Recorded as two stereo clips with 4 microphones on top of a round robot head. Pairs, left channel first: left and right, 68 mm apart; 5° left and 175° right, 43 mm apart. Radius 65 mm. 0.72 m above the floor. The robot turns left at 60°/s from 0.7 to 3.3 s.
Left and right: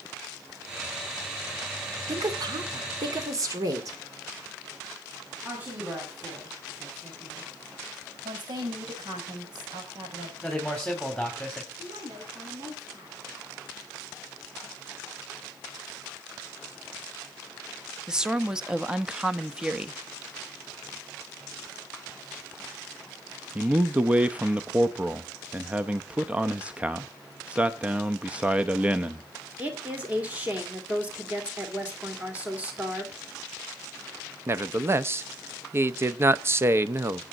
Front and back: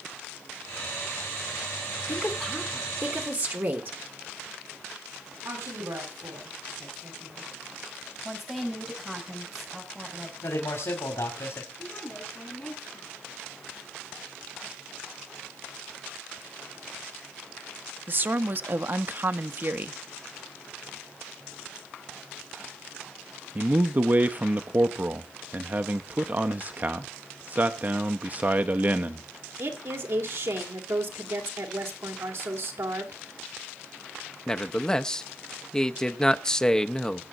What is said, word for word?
Think of Papa. Think of her straight. After you were four, said Cherokee. Once they knew the contents of that letter. Nothing more simple, Doctor said. The storm was of uncommon fury. He moved away from the corporal, and having put on his cap, sat down beside Olenin. It is a shame that those cadets at West Point are so starved. Nevertheless, he did not say no.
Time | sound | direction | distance
2.1 | a woman speaking | 55° right | 2.5 m
5.5 | a woman speaking | 160° right | 5 m
8.2 | a woman speaking | 95° right | 5 m
10.4 | a man speaking | 5° left | 3 m
11.8 | a woman speaking | 50° right | 6 m
18.1 | a woman speaking | 170° right | 0.9 m
23.6 | a man speaking | 155° right | 0.6 m
29.6 | a woman speaking | 160° right | 3 m
34.5 | a man speaking | 65° right | 0.8 m